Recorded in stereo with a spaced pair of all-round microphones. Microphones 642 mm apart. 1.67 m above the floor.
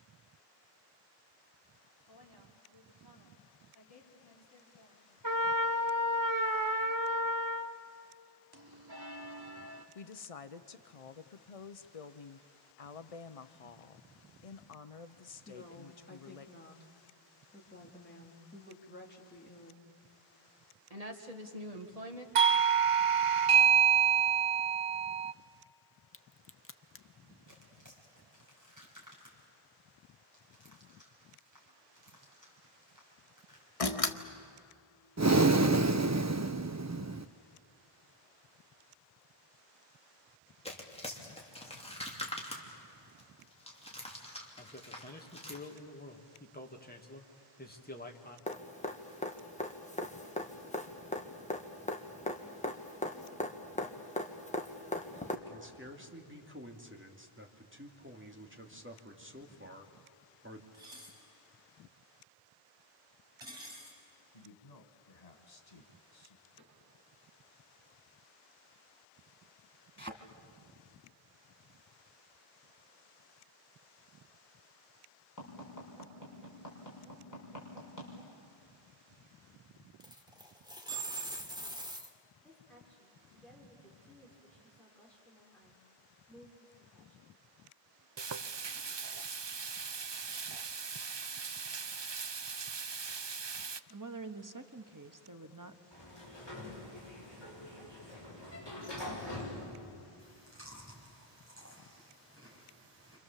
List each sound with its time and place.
2.1 s a woman speaking: 35° left (ahead or behind), 5 m
5.2 s a trumpet: 30° right (ahead or behind), 1.2 m
8.5 s a bell: 35° right (ahead or behind), 1.6 m
9.9 s a woman speaking: 60° left (ahead or behind), 0.9 m
15.5 s a woman speaking: 15° left (ahead or behind), 3.5 m
20.9 s a woman speaking: 70° right (ahead or behind), 2 m
22.4 s a doorbell: 60° right (ahead or behind), 0.5 m
26.1 s a crack: 20° left (ahead or behind), 0.6 m
27.5 s tearing paper: 30° right (ahead or behind), 5 m
33.8 s a door slam: 60° left (ahead or behind), 1.5 m
35.2 s breathing: 25° right (ahead or behind), 0.6 m
40.6 s tearing paper: 10° left (ahead or behind), 3 m
44.6 s a man speaking: 15° left (ahead or behind), 2 m
48.5 s dripping: 10° left (ahead or behind), 1.6 m
55.5 s a man speaking: 20° right (ahead or behind), 2.5 m
60.7 s dishes clattering: 50° right (ahead or behind), 7 m
64.3 s a man speaking: 85° left, 2 m
66.6 s a cupboard door: 20° right (ahead or behind), 9 m
70.0 s a thud: 10° left (ahead or behind), 2.0 m
75.4 s tapping: 30° left (ahead or behind), 6 m
80.0 s a dropped coin: 5° right (ahead or behind), 2 m
82.4 s a woman speaking: centre (ahead or behind), 5.5 m
88.2 s frying: 45° right (ahead or behind), 0.6 m
93.9 s a woman speaking: 30° right (ahead or behind), 1.2 m
95.9 s a sliding door: 40° left (ahead or behind), 6.5 m
100.2 s chewing: 20° right (ahead or behind), 4.5 m